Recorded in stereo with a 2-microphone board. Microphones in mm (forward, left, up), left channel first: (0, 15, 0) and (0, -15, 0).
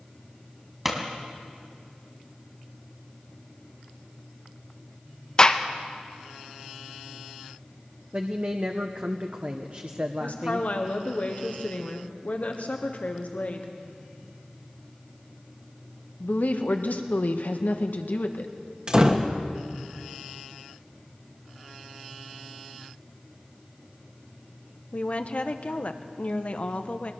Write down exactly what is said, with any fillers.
But he may never come to claim it, she said, laughing. Miss Carlyle led the way to a sitting room where the supper tray was laid. Belief or disbelief has nothing to do with it. We went at a gallop, nearly all the way.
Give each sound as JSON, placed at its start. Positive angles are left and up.
{"t": 0.8, "sound": "a pop", "side_deg": -5, "distance_m": 3.0}
{"t": 5.4, "sound": "a gunshot", "side_deg": 30, "distance_m": 0.9}
{"t": 8.1, "sound": "a woman speaking", "side_deg": -50, "distance_m": 0.9}
{"t": 10.2, "sound": "a woman speaking", "side_deg": 55, "distance_m": 1.2}
{"t": 16.2, "sound": "a woman speaking", "side_deg": 70, "distance_m": 1.5}
{"t": 18.9, "sound": "a door slam", "side_deg": -25, "distance_m": 1.4}
{"t": 24.9, "sound": "a woman speaking", "side_deg": 50, "distance_m": 1.1}